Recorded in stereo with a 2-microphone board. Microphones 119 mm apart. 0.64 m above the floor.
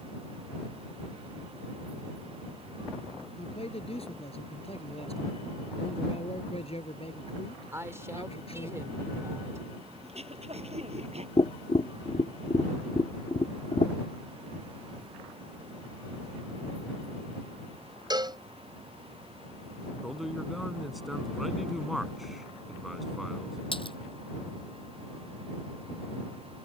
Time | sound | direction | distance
3.4 | a man speaking | 55° left (ahead or behind) | ?
7.7 | a woman speaking | 25° right (ahead or behind) | ?
10.0 | throat clearing | 60° right (ahead or behind) | ?
11.4 | tapping | 60° left (ahead or behind) | ?
18.1 | a cowbell | 35° right (ahead or behind) | ?
20.0 | a man speaking | centre (ahead or behind) | ?
23.7 | a splash | 50° left (ahead or behind) | ?